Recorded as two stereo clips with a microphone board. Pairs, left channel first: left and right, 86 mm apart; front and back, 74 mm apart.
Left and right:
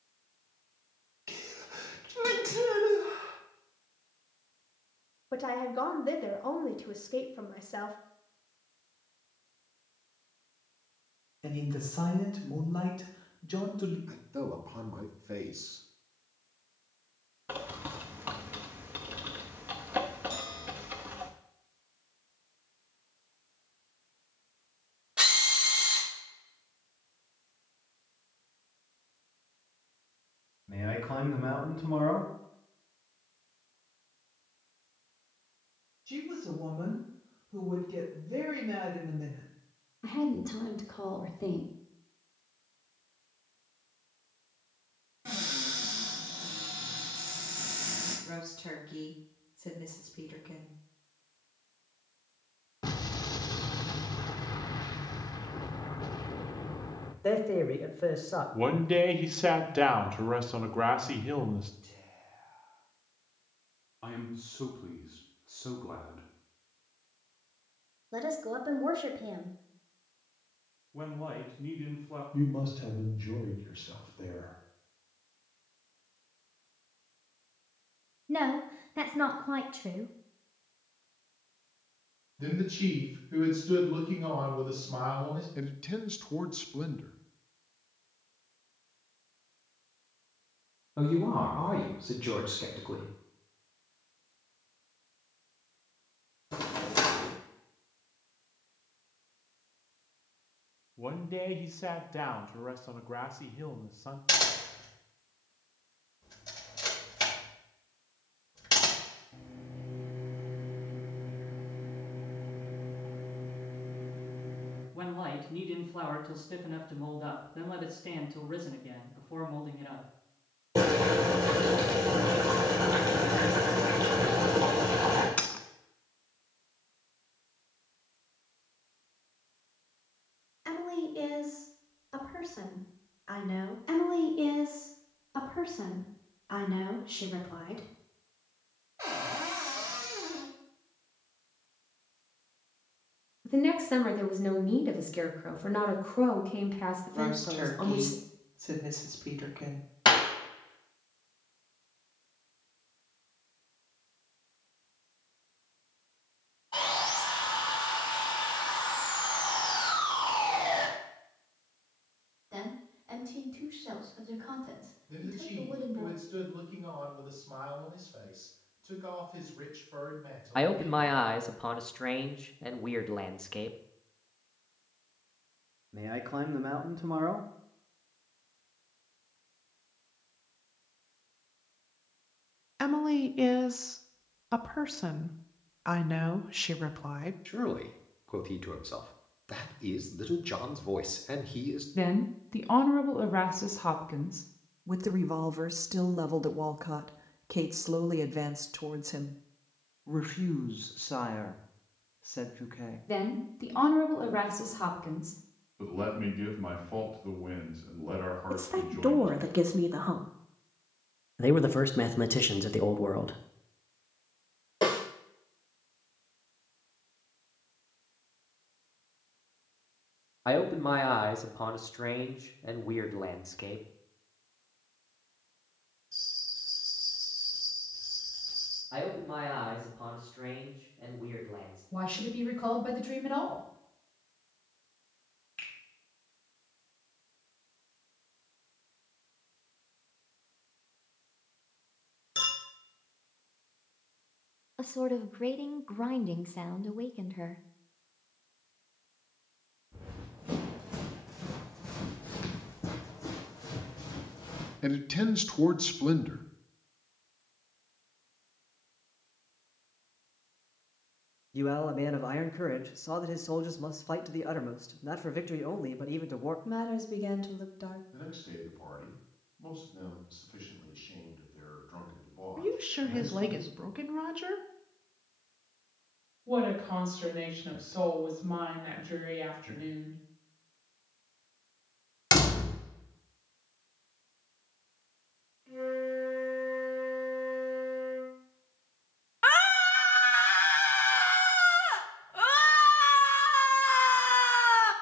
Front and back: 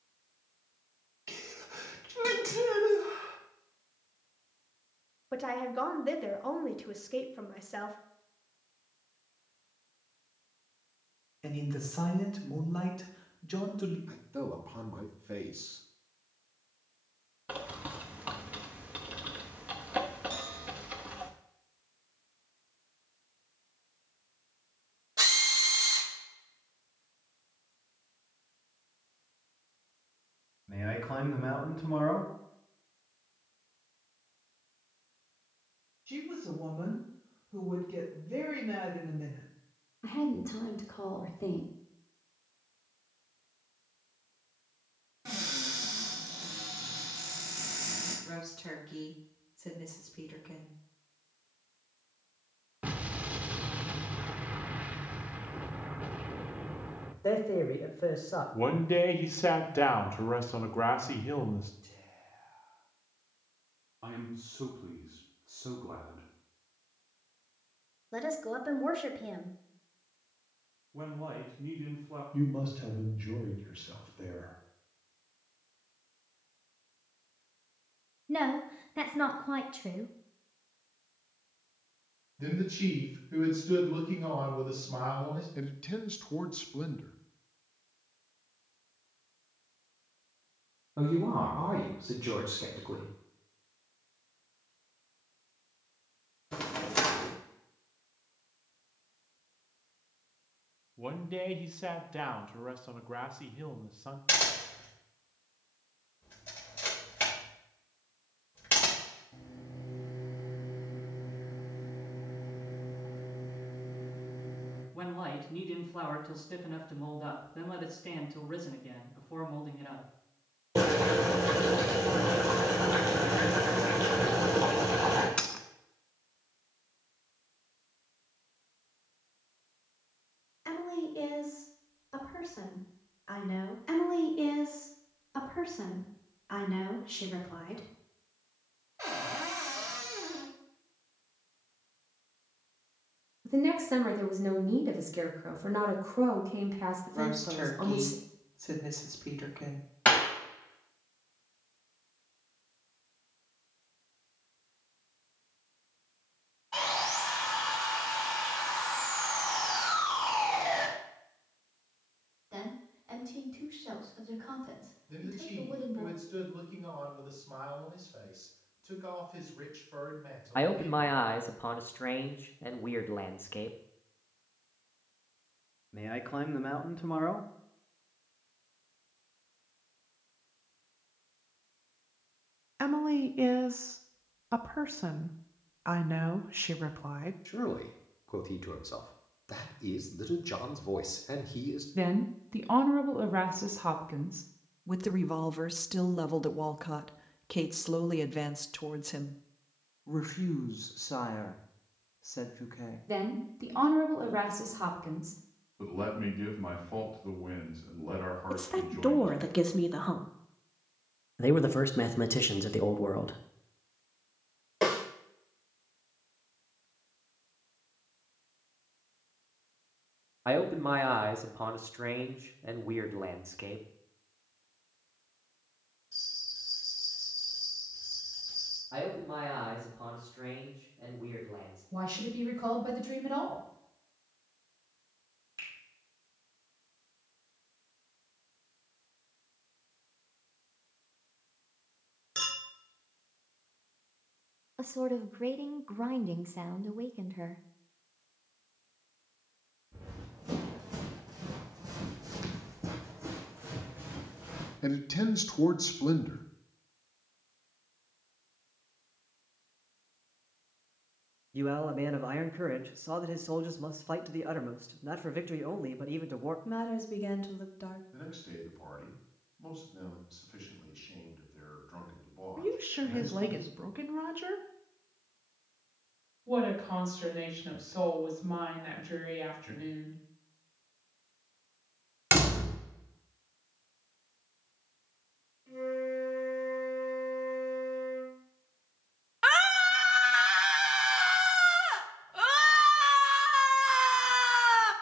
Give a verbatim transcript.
Nintendo. But I had gone thither only to escape from myself. And in the silent moonlight, John to I fell upon my face. May I climb the mountain tomorrow? She was a woman who would get very mad in a minute. I hadn't time to call or think. Roast turkey, said Missus Peterkin. Their theory at first sucked. One day he sat down to rest on a grassy hill in the... I am so pleased, so glad. Let us go up and worship him. When light need inflow... You must have enjoyed yourself there. No, that's not quite true. Then the chief, who had stood looking on with a smile on his face, and it tends towards splendor. Oh, you are, are you? Said George skeptically. One day he sat down to rest on a grassy hill in the sun. When light, knead in flour till stiff enough to mold up, then let it stand till risen again, before molding it up. Emily is a person, I know. Emily is a person, I know, she replied. The next summer there was no need of a scarecrow, for not a crow came past the fence post on which... said Missus Peterkin. Then, emptying two shells of their contents, then the chief, the who had stood looking on with a smile on his face, took off his rich furred mantle. I opened my eyes upon a strange and weird landscape. May I climb the mountain tomorrow? Emily is a person, I know, she replied. Surely, quoth he to himself, that is Little John's voice, and he is... Then the Honorable Erastus Hopkins, with the revolver still leveled at Walcott, Kate slowly advanced towards him. Refuse, sire, said Fouquet. Then the Honorable Erastus Hopkins... But let me give my fault to the winds, and let our hearts... It's that door that gives me the hump. They were the first mathematicians of the old world. I opened my eyes upon a strange and weird landscape. I opened my eyes upon a strange and weird landscape. Why should it be recalled by the dream at all? A sort of grating, grinding sound awakened her. And it tends towards splendor. Buell, a man of iron courage, saw that his soldiers must fight to the uttermost, not for victory only, but even to war. Matters began to look dark. The next day the party, most of them sufficiently ashamed of their drunken debauch... Are you sure his leg is broken, Roger? What a consternation of soul was mine that dreary afternoon.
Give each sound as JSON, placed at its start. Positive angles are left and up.
{"t": 1.3, "sound": "a sneeze", "azimuth_deg": -140, "distance_m": 2.0}
{"t": 5.3, "sound": "a woman speaking", "azimuth_deg": 90, "distance_m": 1.1}
{"t": 11.4, "sound": "a man speaking", "azimuth_deg": 80, "distance_m": 2.5}
{"t": 14.1, "sound": "a man speaking", "azimuth_deg": -135, "distance_m": 1.4}
{"t": 17.5, "sound": "a bird", "azimuth_deg": -130, "distance_m": 1.0}
{"t": 20.3, "sound": "a bell", "azimuth_deg": 70, "distance_m": 2.0}
{"t": 25.2, "sound": "a drill", "azimuth_deg": -165, "distance_m": 2.0}
{"t": 30.7, "sound": "a man speaking", "azimuth_deg": 90, "distance_m": 5.0}
{"t": 36.1, "sound": "a woman speaking", "azimuth_deg": -125, "distance_m": 5.5}
{"t": 40.0, "sound": "a woman speaking", "azimuth_deg": 50, "distance_m": 1.9}
{"t": 45.2, "sound": "a cupboard door", "azimuth_deg": -150, "distance_m": 5.0}
{"t": 48.2, "sound": "a woman speaking", "azimuth_deg": 90, "distance_m": 2.5}
{"t": 52.8, "sound": "an explosion", "azimuth_deg": 115, "distance_m": 0.5}
{"t": 57.2, "sound": "a man speaking", "azimuth_deg": 35, "distance_m": 2.5}
{"t": 58.5, "sound": "a man speaking", "azimuth_deg": -15, "distance_m": 1.0}
{"t": 61.8, "sound": "whispering", "azimuth_deg": -160, "distance_m": 4.5}
{"t": 64.0, "sound": "a man speaking", "azimuth_deg": 160, "distance_m": 1.3}
{"t": 68.1, "sound": "a woman speaking", "azimuth_deg": -100, "distance_m": 1.2}
{"t": 70.9, "sound": "a man speaking", "azimuth_deg": 155, "distance_m": 1.4}
{"t": 72.3, "sound": "a man speaking", "azimuth_deg": 105, "distance_m": 3.5}
{"t": 78.3, "sound": "a woman speaking", "azimuth_deg": -125, "distance_m": 0.6}
{"t": 82.4, "sound": "a man speaking", "azimuth_deg": -140, "distance_m": 5.0}
{"t": 85.5, "sound": "a man speaking", "azimuth_deg": 35, "distance_m": 0.8}
{"t": 91.0, "sound": "a woman speaking", "azimuth_deg": 160, "distance_m": 1.7}
{"t": 96.5, "sound": "a crack", "azimuth_deg": 75, "distance_m": 2.0}
{"t": 101.0, "sound": "a man speaking", "azimuth_deg": 110, "distance_m": 0.9}
{"t": 104.3, "sound": "a camera shutter", "azimuth_deg": 60, "distance_m": 3.0}
{"t": 109.3, "sound": "a microwave", "azimuth_deg": 30, "distance_m": 3.0}
{"t": 114.9, "sound": "a man speaking", "azimuth_deg": 85, "distance_m": 4.0}
{"t": 120.8, "sound": "boiling", "azimuth_deg": -140, "distance_m": 4.5}
{"t": 125.4, "sound": "a dropped coin", "azimuth_deg": 55, "distance_m": 0.7}
{"t": 130.7, "sound": "a woman speaking", "azimuth_deg": 45, "distance_m": 3.0}
{"t": 133.9, "sound": "a woman speaking", "azimuth_deg": 80, "distance_m": 3.5}
{"t": 139.0, "sound": "a cupboard door", "azimuth_deg": -140, "distance_m": 2.5}
{"t": 143.4, "sound": "a woman speaking", "azimuth_deg": 160, "distance_m": 1.4}
{"t": 147.1, "sound": "a woman speaking", "azimuth_deg": -140, "distance_m": 2.0}
{"t": 150.1, "sound": "a clap", "azimuth_deg": 70, "distance_m": 4.0}
{"t": 156.7, "sound": "sawing", "azimuth_deg": 85, "distance_m": 4.0}
{"t": 162.5, "sound": "a woman speaking", "azimuth_deg": -145, "distance_m": 5.0}
{"t": 165.1, "sound": "a man speaking", "azimuth_deg": -140, "distance_m": 4.0}
{"t": 170.6, "sound": "a man speaking", "azimuth_deg": 15, "distance_m": 0.8}
{"t": 175.9, "sound": "a man speaking", "azimuth_deg": -70, "distance_m": 0.8}
{"t": 182.8, "sound": "a woman speaking", "azimuth_deg": -170, "distance_m": 0.6}
{"t": 187.4, "sound": "a man speaking", "azimuth_deg": 15, "distance_m": 1.1}
{"t": 191.9, "sound": "a woman speaking", "azimuth_deg": 140, "distance_m": 0.8}
{"t": 194.9, "sound": "a woman speaking", "azimuth_deg": -90, "distance_m": 0.6}
{"t": 200.1, "sound": "a woman speaking", "azimuth_deg": 25, "distance_m": 0.9}
{"t": 203.1, "sound": "a woman speaking", "azimuth_deg": 145, "distance_m": 1.7}
{"t": 205.8, "sound": "a man speaking", "azimuth_deg": -170, "distance_m": 5.0}
{"t": 208.5, "sound": "a woman speaking", "azimuth_deg": -80, "distance_m": 0.9}
{"t": 211.4, "sound": "a man speaking", "azimuth_deg": 40, "distance_m": 0.6}
{"t": 214.8, "sound": "a snare drum", "azimuth_deg": 90, "distance_m": 4.0}
{"t": 220.4, "sound": "a man speaking", "azimuth_deg": 130, "distance_m": 0.9}
{"t": 226.1, "sound": "a bell", "azimuth_deg": -140, "distance_m": 5.0}
{"t": 228.9, "sound": "a man speaking", "azimuth_deg": -160, "distance_m": 5.0}
{"t": 231.9, "sound": "a woman speaking", "azimuth_deg": 165, "distance_m": 3.0}
{"t": 235.6, "sound": "a finger snap", "azimuth_deg": 160, "distance_m": 2.5}
{"t": 242.3, "sound": "a clink", "azimuth_deg": 75, "distance_m": 1.6}
{"t": 244.8, "sound": "a woman speaking", "azimuth_deg": 150, "distance_m": 0.6}
{"t": 249.9, "sound": "running footsteps", "azimuth_deg": -155, "distance_m": 3.0}
{"t": 254.8, "sound": "a man speaking", "azimuth_deg": 10, "distance_m": 0.8}
{"t": 261.5, "sound": "a man speaking", "azimuth_deg": 135, "distance_m": 0.7}
{"t": 266.6, "sound": "a woman speaking", "azimuth_deg": 55, "distance_m": 1.1}
{"t": 268.1, "sound": "a man speaking", "azimuth_deg": 95, "distance_m": 4.5}
{"t": 272.6, "sound": "a woman speaking", "azimuth_deg": -150, "distance_m": 1.0}
{"t": 276.5, "sound": "a woman speaking", "azimuth_deg": -145, "distance_m": 4.0}
{"t": 282.3, "sound": "a door slam", "azimuth_deg": 125, "distance_m": 1.6}
{"t": 285.7, "sound": "a flute", "azimuth_deg": -175, "distance_m": 4.0}
{"t": 289.4, "sound": "a scream", "azimuth_deg": 115, "distance_m": 0.7}